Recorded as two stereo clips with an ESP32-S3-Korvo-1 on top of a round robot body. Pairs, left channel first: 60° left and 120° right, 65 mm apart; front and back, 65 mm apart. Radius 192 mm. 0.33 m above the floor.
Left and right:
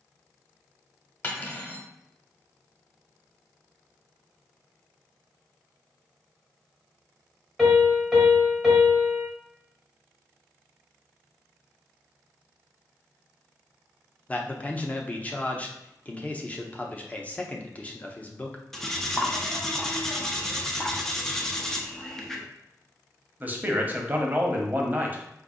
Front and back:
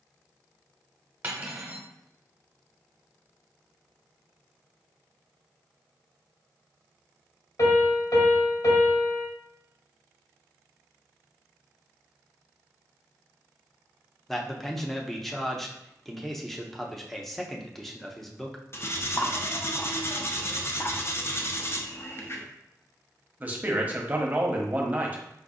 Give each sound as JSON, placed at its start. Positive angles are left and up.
{"t": 1.2, "sound": "cutlery clinking", "azimuth_deg": 115, "distance_m": 1.2}
{"t": 7.6, "sound": "a piano", "azimuth_deg": -30, "distance_m": 1.3}
{"t": 14.3, "sound": "a man speaking", "azimuth_deg": 80, "distance_m": 0.8}
{"t": 18.7, "sound": "cutlery clinking", "azimuth_deg": -20, "distance_m": 0.8}
{"t": 23.4, "sound": "a man speaking", "azimuth_deg": -145, "distance_m": 1.0}